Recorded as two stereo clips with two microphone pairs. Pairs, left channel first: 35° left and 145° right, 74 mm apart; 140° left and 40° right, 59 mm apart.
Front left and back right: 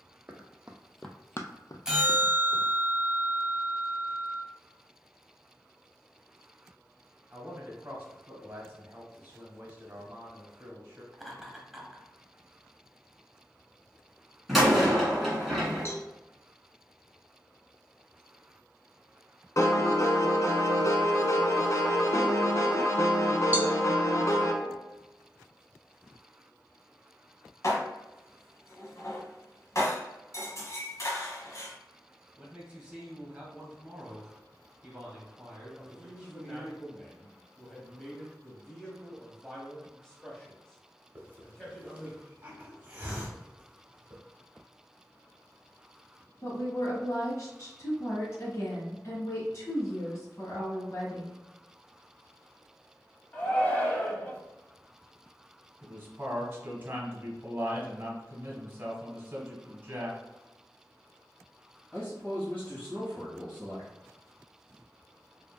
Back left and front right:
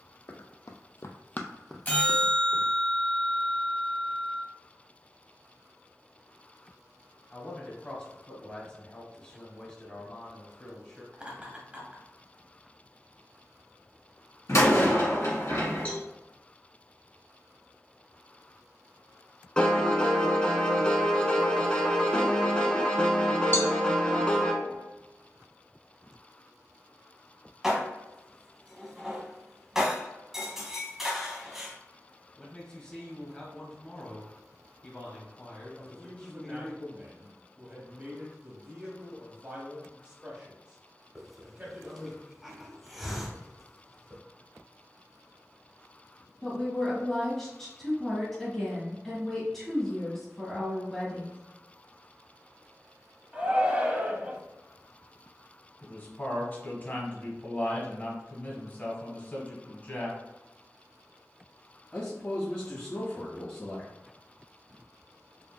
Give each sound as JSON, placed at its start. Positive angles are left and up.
{"t": 0.3, "sound": "running footsteps", "azimuth_deg": 150, "distance_m": 0.9}
{"t": 1.9, "sound": "a bell", "azimuth_deg": 140, "distance_m": 1.1}
{"t": 7.3, "sound": "a man speaking", "azimuth_deg": -175, "distance_m": 1.4}
{"t": 11.1, "sound": "laughter", "azimuth_deg": -50, "distance_m": 1.0}
{"t": 14.5, "sound": "a door slam", "azimuth_deg": 125, "distance_m": 1.8}
{"t": 15.8, "sound": "a cowbell", "azimuth_deg": 80, "distance_m": 1.1}
{"t": 19.6, "sound": "a piano", "azimuth_deg": 70, "distance_m": 0.7}
{"t": 23.5, "sound": "a cowbell", "azimuth_deg": 160, "distance_m": 0.7}
{"t": 27.6, "sound": "dishes clattering", "azimuth_deg": 40, "distance_m": 1.2}
{"t": 32.4, "sound": "a man speaking", "azimuth_deg": 170, "distance_m": 1.4}
{"t": 35.8, "sound": "a man speaking", "azimuth_deg": -30, "distance_m": 1.0}
{"t": 41.1, "sound": "a hiss", "azimuth_deg": -120, "distance_m": 1.0}
{"t": 46.4, "sound": "a woman speaking", "azimuth_deg": 60, "distance_m": 1.5}
{"t": 53.3, "sound": "a shout", "azimuth_deg": 5, "distance_m": 1.0}
{"t": 55.8, "sound": "a man speaking", "azimuth_deg": 175, "distance_m": 1.4}
{"t": 61.9, "sound": "a man speaking", "azimuth_deg": 85, "distance_m": 1.7}